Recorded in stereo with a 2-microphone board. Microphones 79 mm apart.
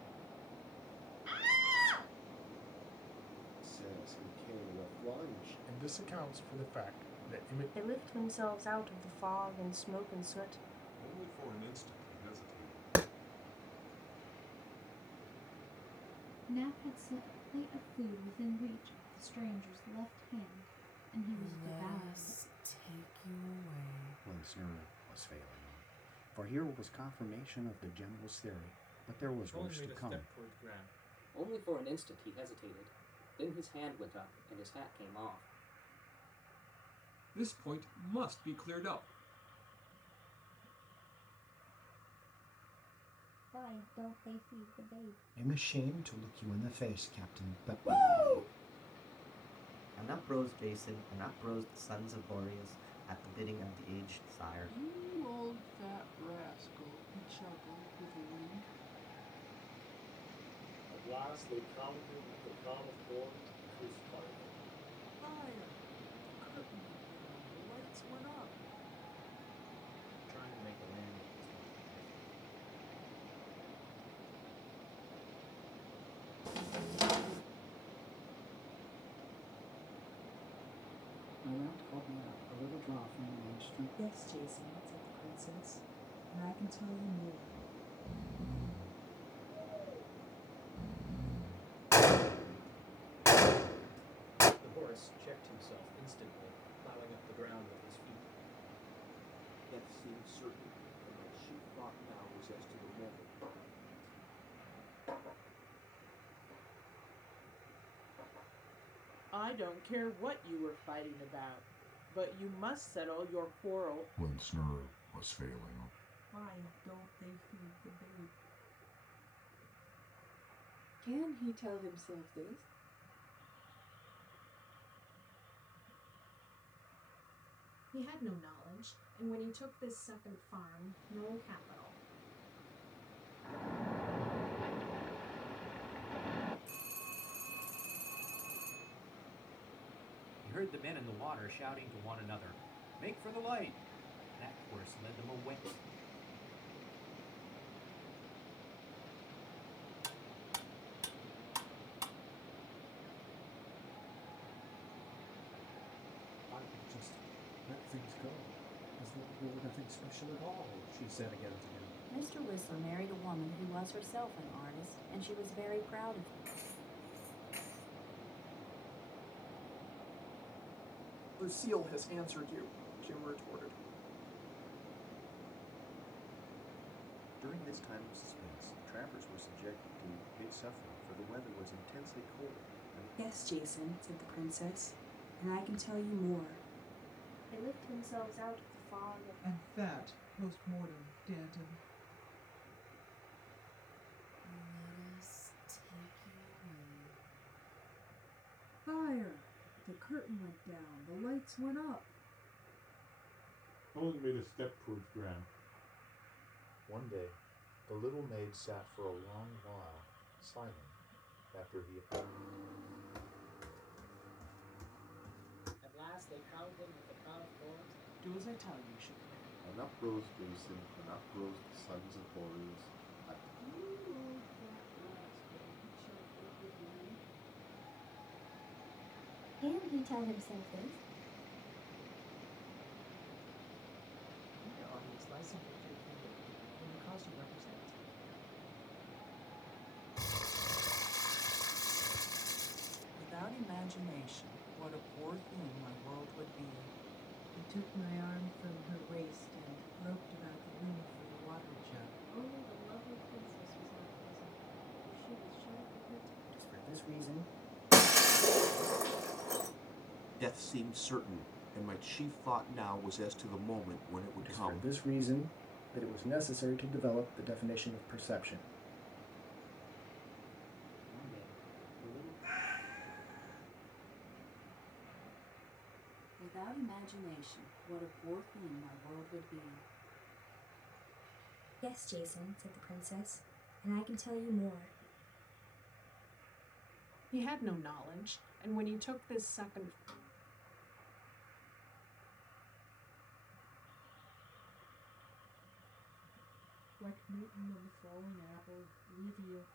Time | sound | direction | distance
1.3 | a scream | 30° right (ahead or behind) | 2.5 m
3.6 | a man speaking | 70° right (ahead or behind) | 3.5 m
5.7 | a man speaking | 5° right (ahead or behind) | 1.2 m
7.8 | a woman speaking | 15° right (ahead or behind) | 1.0 m
11.0 | a man speaking | 45° right (ahead or behind) | 2 m
12.9 | a clap | 25° right (ahead or behind) | 0.9 m
16.5 | a woman speaking | 45° right (ahead or behind) | 5 m
21.3 | a woman speaking | 20° left (ahead or behind) | 1.0 m
24.2 | a man speaking | 15° right (ahead or behind) | 1.0 m
29.5 | a man speaking | 45° right (ahead or behind) | 1.9 m
31.3 | a man speaking | 65° right (ahead or behind) | 5.5 m
37.4 | a man speaking | 30° right (ahead or behind) | 2 m
43.5 | a woman speaking | 35° right (ahead or behind) | 4.5 m
45.4 | a man speaking | 15° right (ahead or behind) | 1.0 m
47.9 | a shout | 70° right (ahead or behind) | 2.5 m
50.0 | a man speaking | 35° right (ahead or behind) | 1.6 m
54.7 | a woman speaking | 15° right (ahead or behind) | 1.4 m
60.9 | a man speaking | 60° right (ahead or behind) | 5 m
65.2 | a woman speaking | 40° right (ahead or behind) | 1.6 m
70.2 | a man speaking | 50° right (ahead or behind) | 3.5 m
76.5 | a crack | 60° right (ahead or behind) | 2.5 m
81.4 | a man speaking | 65° right (ahead or behind) | 4.5 m
84.0 | a woman speaking | 40° right (ahead or behind) | 3 m
87.5 | snoring | 50° right (ahead or behind) | 3 m
91.9 | a gunshot | 35° left (ahead or behind) | 0.8 m
94.6 | a man speaking | 60° right (ahead or behind) | 3 m
99.7 | a man speaking | 65° right (ahead or behind) | 4.5 m
103.4 | a clink | 40° right (ahead or behind) | 4.5 m
109.3 | a woman speaking | 45° right (ahead or behind) | 1.5 m
114.2 | a man speaking | 20° left (ahead or behind) | 1.5 m
116.3 | a woman speaking | 30° right (ahead or behind) | 2.5 m
121.0 | a woman speaking | 70° right (ahead or behind) | 4.5 m
127.9 | a woman speaking | 45° right (ahead or behind) | 3 m
133.4 | a splash | centre (ahead or behind) | 0.7 m
136.7 | a phone ringing | 40° right (ahead or behind) | 3.5 m
140.4 | a man speaking | 30° right (ahead or behind) | 1.8 m
145.7 | a snare drum | 75° right (ahead or behind) | 4.5 m
150.0 | cutlery clinking | 45° right (ahead or behind) | 1.0 m
156.5 | a man speaking | 35° right (ahead or behind) | 4 m
162.1 | a woman speaking | 20° right (ahead or behind) | 1.5 m
166.4 | keys jangling | 35° right (ahead or behind) | 3 m
171.4 | a woman speaking | 30° right (ahead or behind) | 1.6 m
177.4 | a man speaking | 30° right (ahead or behind) | 1.1 m
183.2 | a woman speaking | 50° right (ahead or behind) | 1.8 m
187.5 | a woman speaking | 45° right (ahead or behind) | 5 m
189.4 | a woman speaking | 45° right (ahead or behind) | 3.5 m
194.4 | a woman speaking | 40° right (ahead or behind) | 3.5 m
198.9 | a woman speaking | 35° right (ahead or behind) | 3 m
203.9 | a man speaking | 45° right (ahead or behind) | 2 m
206.9 | a man speaking | 60° right (ahead or behind) | 5.5 m
212.1 | footsteps | 55° right (ahead or behind) | 1.0 m
215.8 | a man speaking | 55° right (ahead or behind) | 3 m
218.2 | a woman speaking | 20° right (ahead or behind) | 1.7 m
219.6 | a man speaking | 75° right (ahead or behind) | 5.5 m
223.6 | a woman speaking | 45° right (ahead or behind) | 2 m
229.6 | a woman speaking | 25° right (ahead or behind) | 1.7 m
234.6 | a man speaking | 50° right (ahead or behind) | 2.5 m
240.2 | crumpling | 50° left (ahead or behind) | 0.5 m
243.1 | a woman speaking | 5° right (ahead or behind) | 1.0 m
247.6 | a woman speaking | 45° right (ahead or behind) | 4 m
252.3 | a woman speaking | 35° right (ahead or behind) | 3.5 m
256.5 | a man speaking | 25° right (ahead or behind) | 1.2 m
257.9 | breaking glass | 40° right (ahead or behind) | 1.7 m
260.4 | a man speaking | 5° right (ahead or behind) | 1.1 m
264.4 | a man speaking | 30° right (ahead or behind) | 1.0 m
271.1 | a man speaking | 70° right (ahead or behind) | 4 m
272.4 | a cat meowing | 55° right (ahead or behind) | 1.8 m
276.4 | a woman speaking | 65° right (ahead or behind) | 4 m
281.8 | a woman speaking | 45° right (ahead or behind) | 3 m
287.3 | a woman speaking | 20° right (ahead or behind) | 1.0 m
290.1 | a snare drum | 50° right (ahead or behind) | 3 m
297.0 | a woman speaking | 35° right (ahead or behind) | 4 m